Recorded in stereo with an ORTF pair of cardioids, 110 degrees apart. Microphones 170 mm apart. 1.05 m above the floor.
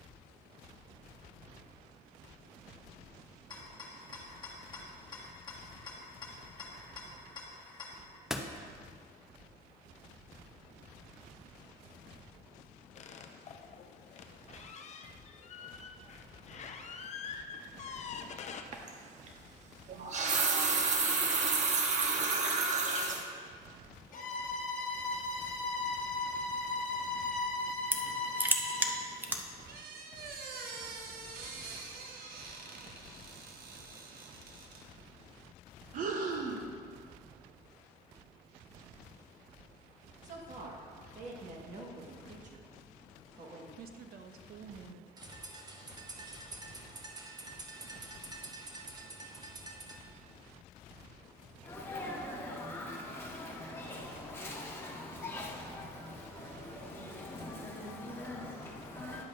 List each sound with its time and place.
3.5 s a rattle: 25° left, 1.5 m
8.3 s a door slam: 5° right, 0.7 m
12.9 s a squeak: 45° left, 0.6 m
18.7 s a running tap: 45° right, 0.9 m
24.1 s a violin: 55° left, 1.1 m
27.9 s crushing: 10° right, 0.6 m
29.7 s a squeak: 65° right, 1.0 m
35.9 s breathing: 55° right, 0.9 m
40.2 s a woman speaking: 50° right, 1.6 m
43.8 s a woman speaking: 60° right, 0.8 m
45.2 s a bird: 25° right, 0.9 m
51.6 s a sneeze: 15° left, 1.7 m